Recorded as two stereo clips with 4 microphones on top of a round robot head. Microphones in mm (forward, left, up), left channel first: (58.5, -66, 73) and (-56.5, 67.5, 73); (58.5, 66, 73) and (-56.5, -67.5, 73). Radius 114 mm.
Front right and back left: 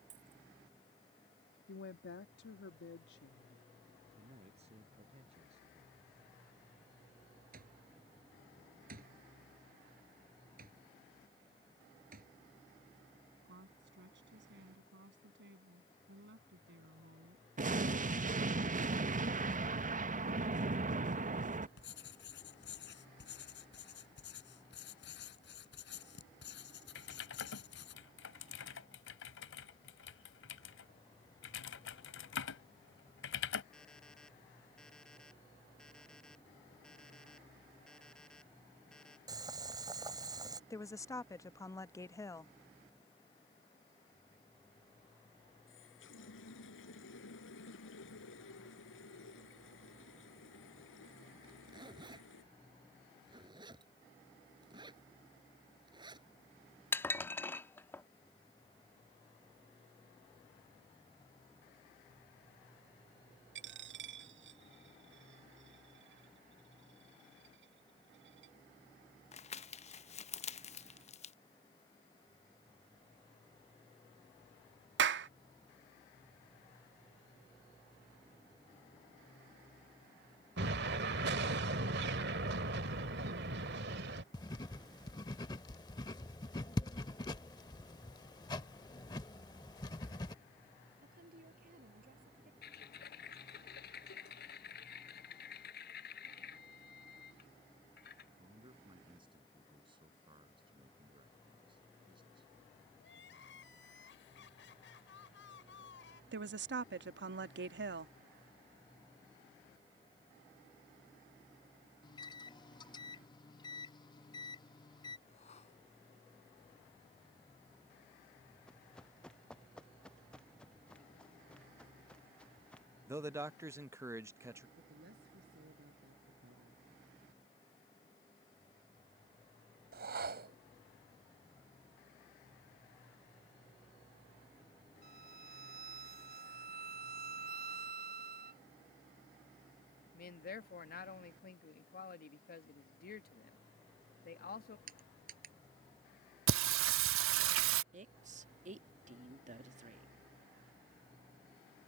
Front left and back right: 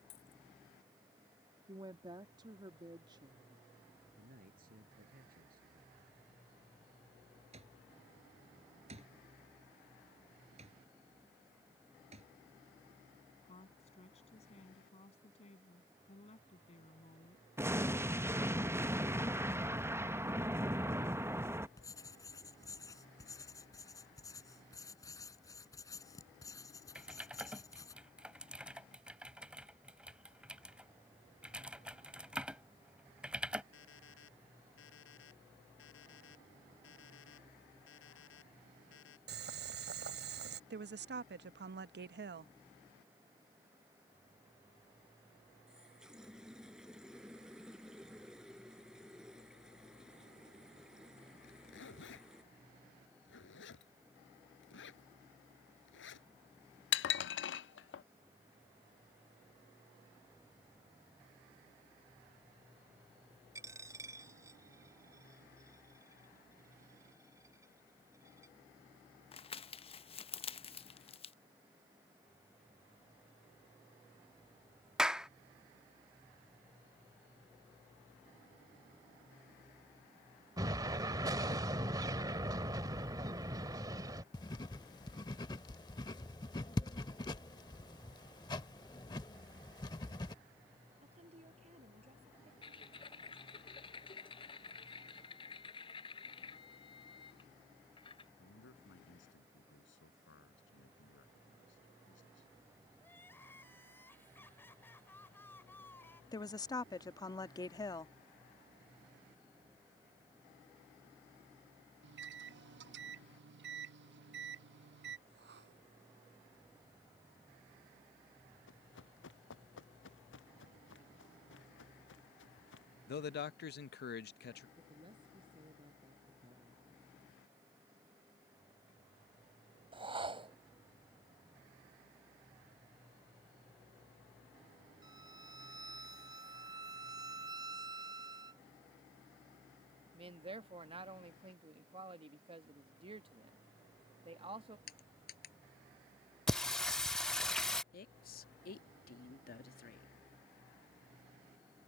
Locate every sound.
0.1 s a dropped coin: 80° left
1.7 s a woman speaking: 65° right
4.2 s a man speaking: 170° right
7.5 s an alarm clock: 175° left
13.4 s a woman speaking: 105° left
17.6 s an explosion: 155° left
21.8 s writing: 25° right
26.9 s typing on a keyboard: 45° right
33.7 s an alarm clock: 40° left
39.3 s boiling: 160° right
40.7 s a woman speaking: 120° right
45.7 s a running tap: 45° right
51.4 s a zipper: 65° left
56.9 s dishes clattering: 30° left
63.5 s a dropped coin: 155° left
69.3 s crumpling: 5° right
75.0 s a clap: 145° left
80.6 s an explosion: 160° left
84.3 s writing: straight ahead
91.0 s a woman speaking: 175° left
92.6 s typing on a keyboard: 15° right
98.4 s a man speaking: 65° left
103.0 s crying: 30° right
106.3 s a woman speaking: 120° left
112.0 s a microwave: 115° right
115.3 s a whoosh: 105° right
118.7 s running footsteps: 35° left
123.1 s a man speaking: 60° left
124.8 s a woman speaking: 165° left
129.9 s a whoosh: 165° left
135.0 s a violin: 160° left
140.1 s a man speaking: 75° right
144.9 s crushing: 90° left
146.5 s singing: 135° left
147.9 s a woman speaking: 85° left